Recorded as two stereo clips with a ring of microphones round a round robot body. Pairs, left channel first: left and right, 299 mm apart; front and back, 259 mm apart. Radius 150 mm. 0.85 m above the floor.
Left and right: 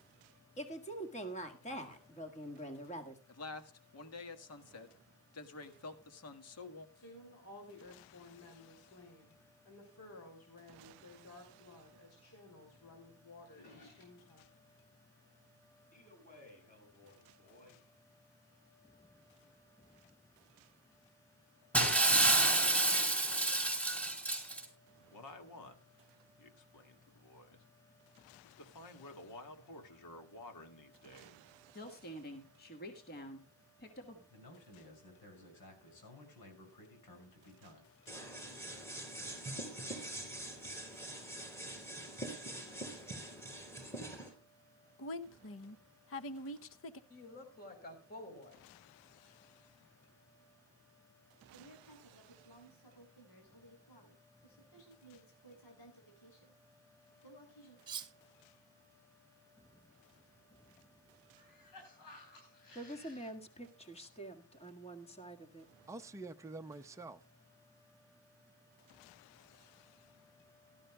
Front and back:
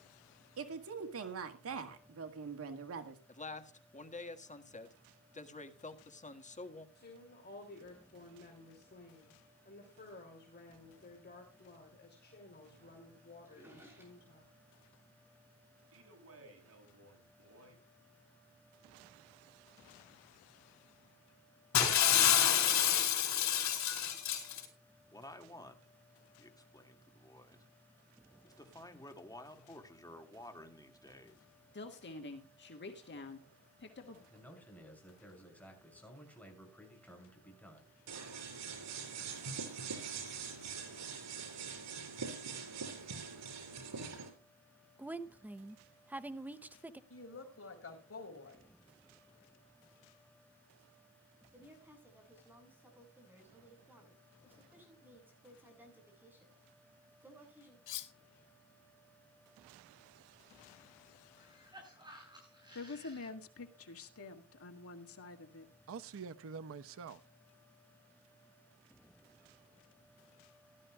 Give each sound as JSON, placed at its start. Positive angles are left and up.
{"t": 0.6, "sound": "a woman speaking", "azimuth_deg": 155, "distance_m": 1.8}
{"t": 3.3, "sound": "a man speaking", "azimuth_deg": 60, "distance_m": 1.6}
{"t": 7.0, "sound": "a woman speaking", "azimuth_deg": 50, "distance_m": 3.0}
{"t": 13.4, "sound": "a drawer", "azimuth_deg": 100, "distance_m": 9.0}
{"t": 15.9, "sound": "a man speaking", "azimuth_deg": 155, "distance_m": 7.5}
{"t": 21.7, "sound": "breaking glass", "azimuth_deg": 5, "distance_m": 5.0}
{"t": 25.1, "sound": "a man speaking", "azimuth_deg": 75, "distance_m": 2.0}
{"t": 31.7, "sound": "a woman speaking", "azimuth_deg": 35, "distance_m": 1.6}
{"t": 34.3, "sound": "a man speaking", "azimuth_deg": 85, "distance_m": 6.0}
{"t": 38.1, "sound": "scissors", "azimuth_deg": 170, "distance_m": 4.0}
{"t": 45.0, "sound": "a woman speaking", "azimuth_deg": 100, "distance_m": 0.8}
{"t": 47.1, "sound": "a woman speaking", "azimuth_deg": 30, "distance_m": 4.0}
{"t": 51.5, "sound": "a woman speaking", "azimuth_deg": 100, "distance_m": 8.5}
{"t": 57.9, "sound": "cutlery clinking", "azimuth_deg": -15, "distance_m": 0.9}
{"t": 61.4, "sound": "a cough", "azimuth_deg": 105, "distance_m": 7.5}
{"t": 62.8, "sound": "a woman speaking", "azimuth_deg": 20, "distance_m": 1.8}
{"t": 65.9, "sound": "a man speaking", "azimuth_deg": -170, "distance_m": 0.6}